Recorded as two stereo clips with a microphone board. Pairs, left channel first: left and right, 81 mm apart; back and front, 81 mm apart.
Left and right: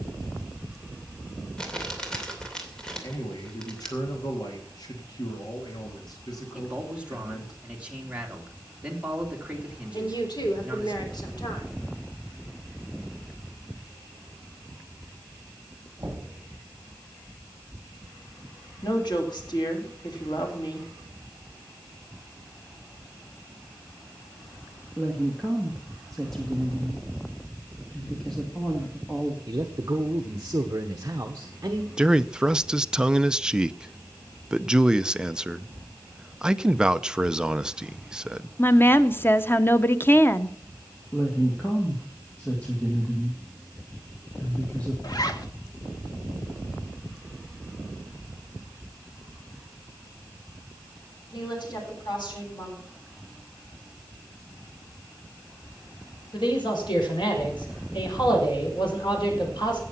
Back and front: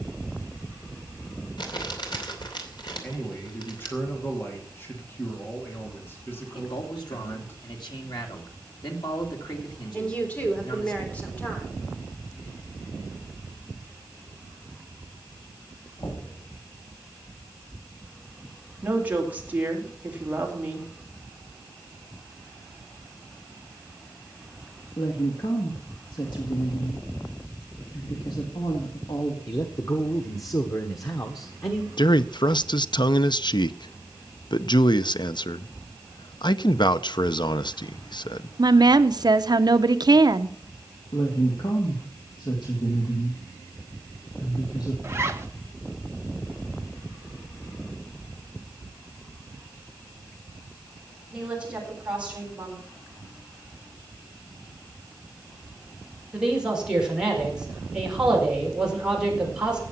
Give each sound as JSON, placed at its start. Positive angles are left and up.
{"t": 1.6, "sound": "crumpling", "azimuth_deg": 170, "distance_m": 2.5}
{"t": 3.0, "sound": "a man speaking", "azimuth_deg": 120, "distance_m": 3.0}
{"t": 6.5, "sound": "a man speaking", "azimuth_deg": -165, "distance_m": 3.0}
{"t": 9.9, "sound": "a woman speaking", "azimuth_deg": 110, "distance_m": 3.5}
{"t": 16.0, "sound": "knocking", "azimuth_deg": -140, "distance_m": 9.0}
{"t": 18.8, "sound": "a woman speaking", "azimuth_deg": 70, "distance_m": 3.0}
{"t": 25.0, "sound": "a woman speaking", "azimuth_deg": 175, "distance_m": 2.0}
{"t": 29.5, "sound": "a man speaking", "azimuth_deg": -140, "distance_m": 1.2}
{"t": 32.0, "sound": "a man speaking", "azimuth_deg": -170, "distance_m": 0.6}
{"t": 38.6, "sound": "a woman speaking", "azimuth_deg": 30, "distance_m": 0.8}
{"t": 41.1, "sound": "a woman speaking", "azimuth_deg": 160, "distance_m": 2.5}
{"t": 45.0, "sound": "a zipper", "azimuth_deg": 55, "distance_m": 1.2}
{"t": 51.3, "sound": "a woman speaking", "azimuth_deg": 75, "distance_m": 8.5}
{"t": 56.3, "sound": "a man speaking", "azimuth_deg": 80, "distance_m": 5.0}